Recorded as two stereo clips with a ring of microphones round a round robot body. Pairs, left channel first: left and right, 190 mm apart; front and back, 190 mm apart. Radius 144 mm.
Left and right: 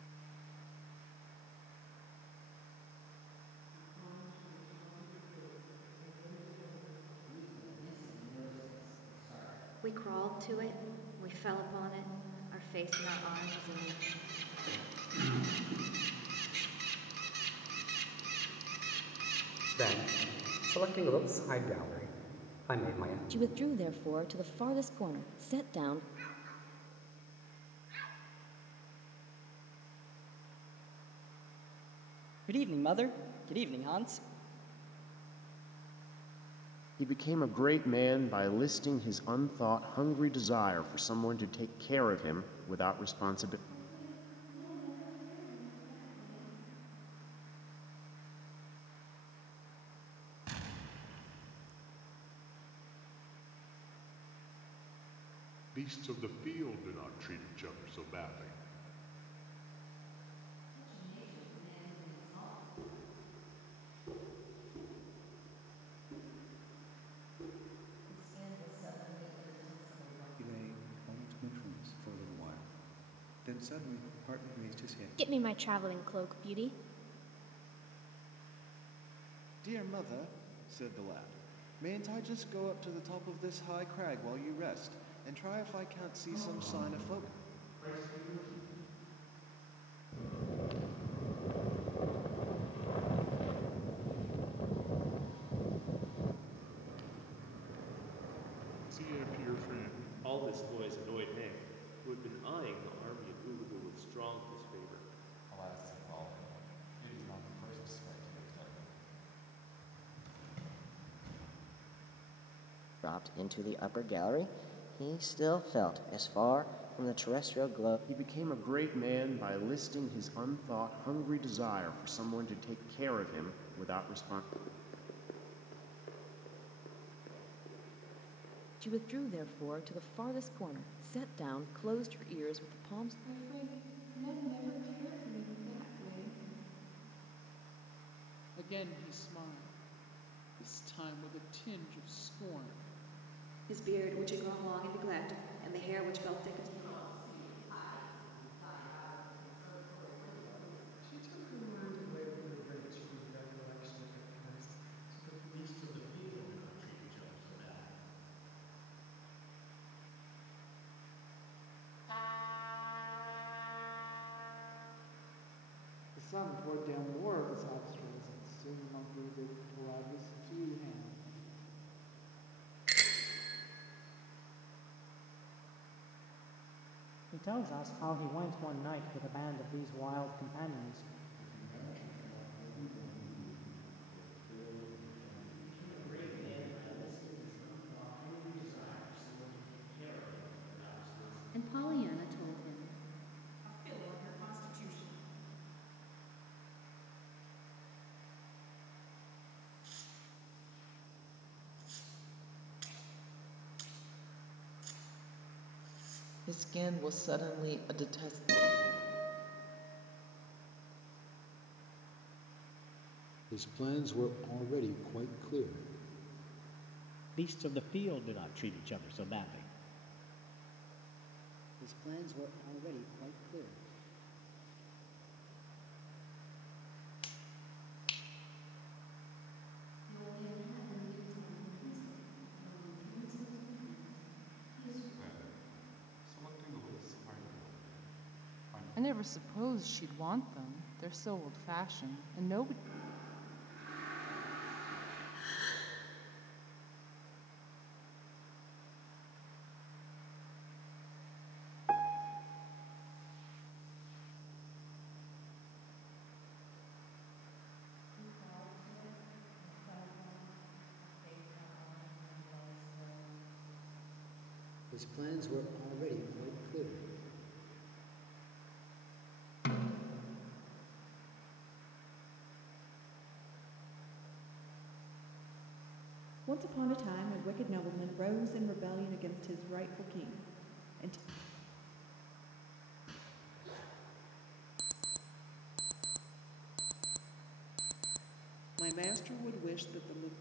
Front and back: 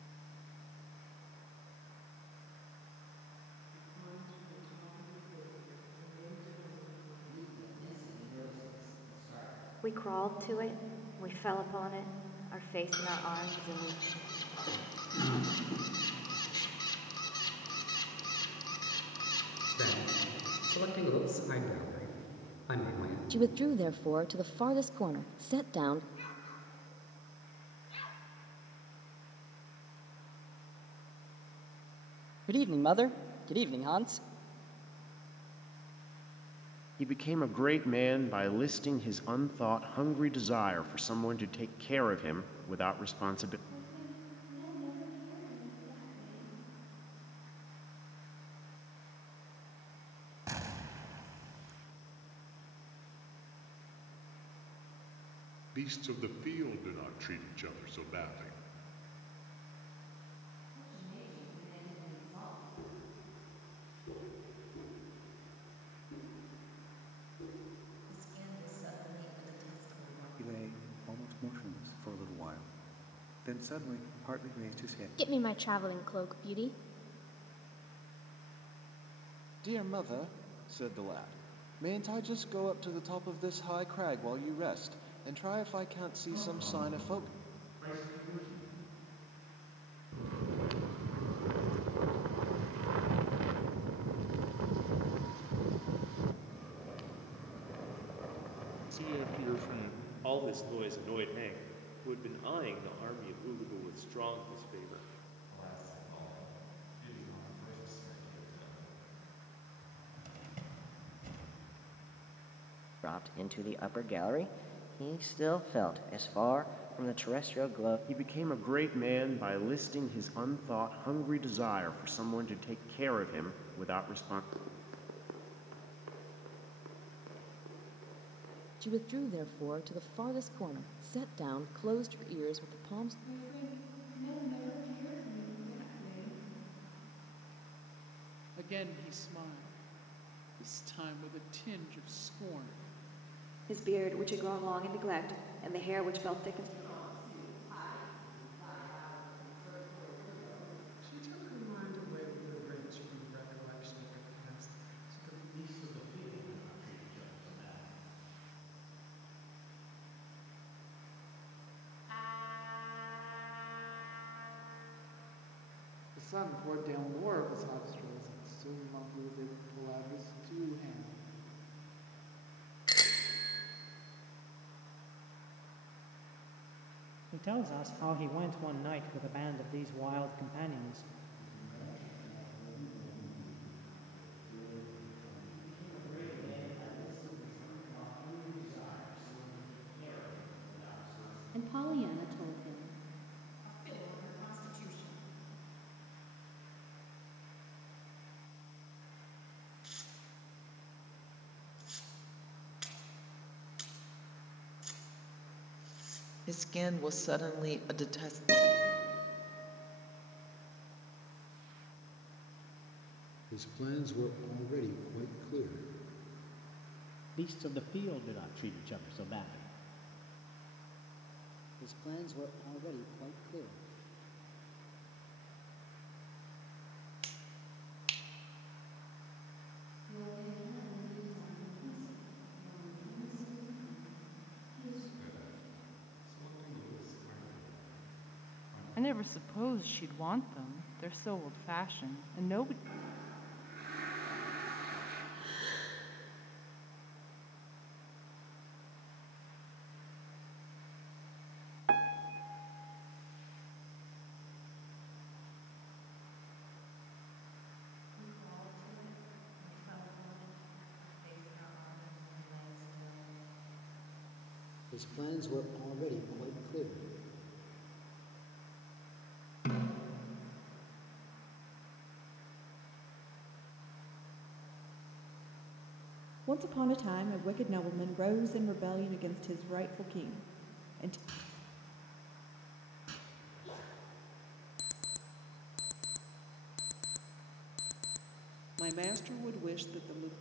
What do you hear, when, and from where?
3.7 s a woman speaking: 150° right, 8.5 m
7.3 s a man speaking: straight behind, 6.5 m
9.8 s a woman speaking: 80° right, 2 m
12.9 s a bird: 70° right, 2 m
19.8 s a man speaking: 10° left, 3 m
23.3 s a woman speaking: 125° right, 0.6 m
26.1 s an explosion: 60° right, 1.9 m
32.5 s a man speaking: 120° right, 0.7 m
37.0 s a man speaking: 75° left, 0.6 m
43.7 s a woman speaking: straight behind, 8 m
50.5 s an explosion: 105° right, 1.2 m
55.7 s a man speaking: 175° right, 1.6 m
60.8 s a woman speaking: 95° left, 5.5 m
62.8 s a whoosh: 20° right, 8.5 m
68.1 s a woman speaking: 175° right, 4 m
70.4 s a man speaking: 105° right, 1.6 m
75.2 s a woman speaking: 55° right, 0.8 m
79.6 s a man speaking: 125° right, 1.0 m
86.3 s a man speaking: 175° left, 10 m
90.1 s snoring: 160° left, 0.6 m
96.4 s snoring: 90° right, 3 m
98.9 s a man speaking: 125° right, 1.6 m
100.2 s a man speaking: 140° right, 1.7 m
105.5 s a man speaking: 25° left, 5.5 m
109.8 s a cupboard door: 135° right, 3.5 m
113.0 s a man speaking: 70° left, 0.6 m
118.1 s a man speaking: 120° right, 1.0 m
124.5 s running footsteps: 150° left, 1.7 m
128.8 s a woman speaking: 170° left, 0.5 m
133.2 s a woman speaking: 20° right, 6.5 m
138.6 s a woman speaking: 140° left, 1.0 m
143.7 s a woman speaking: 100° right, 1.7 m
146.8 s a woman speaking: 95° left, 5.5 m
151.0 s a woman speaking: 145° left, 3.5 m
155.5 s a man speaking: 95° left, 8 m
162.1 s a trumpet: 25° left, 2.5 m
166.2 s a woman speaking: 140° left, 1.7 m
172.9 s a bicycle bell: 70° right, 2.5 m
177.3 s a man speaking: 155° left, 0.9 m
181.4 s a man speaking: 45° left, 10 m
185.5 s a man speaking: 65° left, 9.5 m
191.5 s a woman speaking: 120° left, 1.1 m
193.6 s a woman speaking: 40° right, 8 m
199.8 s tearing paper: 95° right, 4 m
206.5 s a woman speaking: 85° right, 1.2 m
208.5 s a guitar: 100° right, 5 m
213.5 s a man speaking: 30° left, 1.5 m
217.4 s a man speaking: 50° left, 0.7 m
221.8 s a man speaking: 55° right, 1.4 m
227.2 s a finger snap: 135° left, 0.9 m
230.1 s a woman speaking: 105° left, 6.5 m
235.2 s a man speaking: 5° right, 6 m
239.0 s a woman speaking: 60° right, 0.6 m
242.8 s a toilet flushing: 145° right, 4.5 m
245.3 s a gasp: 110° left, 3 m
251.9 s a piano: 175° right, 0.9 m
258.2 s a woman speaking: 155° left, 4 m
264.9 s a man speaking: 60° right, 2.5 m
269.6 s a snare drum: 60° left, 2 m
276.5 s a woman speaking: 130° right, 1.0 m
281.3 s a rattle: straight behind, 2 m
283.3 s a zipper: 55° right, 6 m
284.8 s an alarm clock: 20° right, 0.5 m
288.8 s a woman speaking: 130° left, 0.9 m